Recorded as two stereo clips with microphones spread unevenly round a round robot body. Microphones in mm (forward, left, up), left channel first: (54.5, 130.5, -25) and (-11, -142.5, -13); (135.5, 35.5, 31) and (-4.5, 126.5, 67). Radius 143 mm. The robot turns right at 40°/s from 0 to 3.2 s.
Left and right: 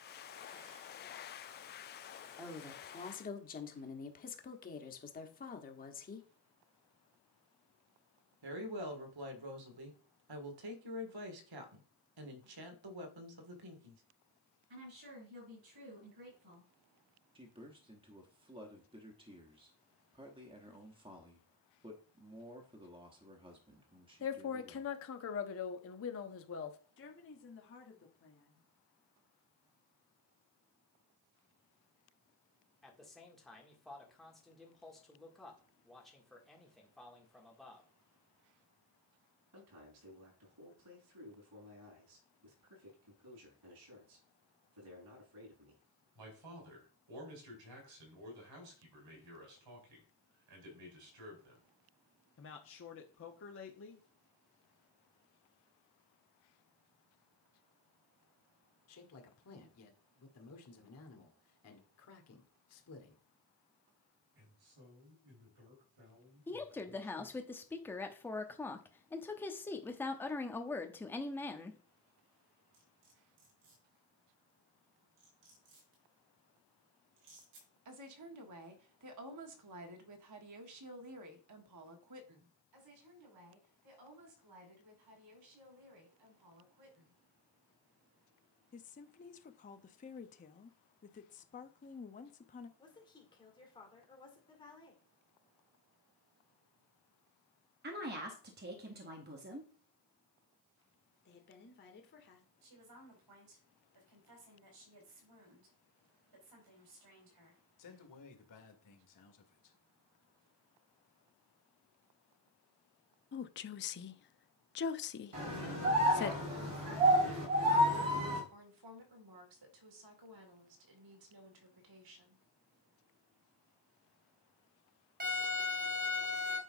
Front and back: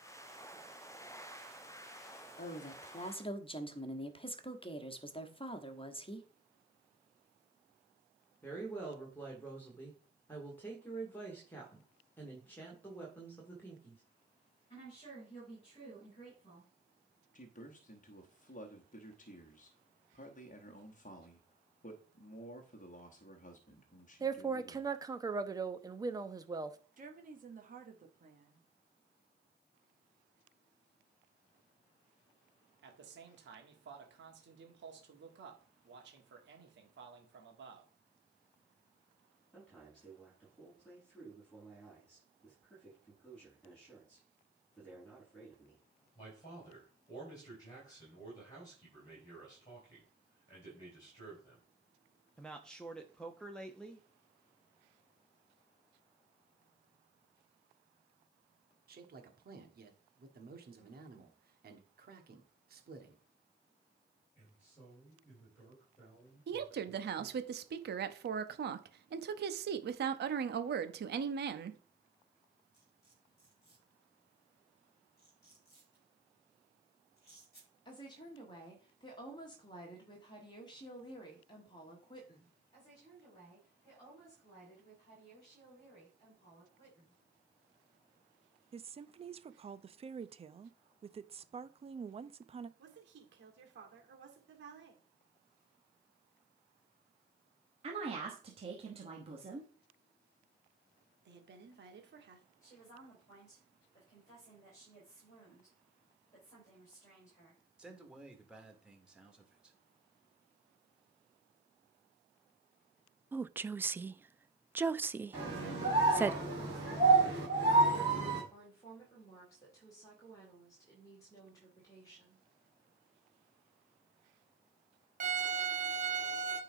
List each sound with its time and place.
2.4 s a woman speaking: 15° right, 1.3 m; by 6.3 s 20° left, 1.3 m
8.4 s a woman speaking: 110° right, 1.7 m
14.7 s a woman speaking: 100° right, 5.5 m
17.4 s a man speaking: 35° right, 1.1 m
24.2 s a man speaking: 70° left, 1.0 m
27.0 s a woman speaking: 110° left, 1.3 m
32.8 s a man speaking: 165° left, 1.7 m
39.5 s a man speaking: 120° right, 5.5 m
46.1 s a man speaking: 105° right, 4.5 m
52.4 s a man speaking: 45° left, 0.9 m
58.9 s a man speaking: 115° left, 1.5 m
64.3 s a man speaking: 110° right, 4.5 m
66.5 s a woman speaking: 155° left, 0.8 m
72.7 s cutlery clinking: 110° right, 5 m
77.8 s a woman speaking: 90° right, 1.4 m
82.7 s a woman speaking: 110° right, 4.5 m
88.7 s a woman speaking: 100° left, 0.5 m
92.8 s a woman speaking: 150° left, 2 m
97.8 s a woman speaking: 155° right, 1.0 m
101.2 s a woman speaking: 130° left, 1.7 m
102.6 s a woman speaking: 105° right, 4.5 m
107.8 s a man speaking: 60° left, 2 m
113.3 s a woman speaking: 55° left, 0.5 m
115.3 s a scream: 140° right, 2.5 m
118.5 s a woman speaking: 100° right, 2 m
125.2 s a violin: 160° right, 1.4 m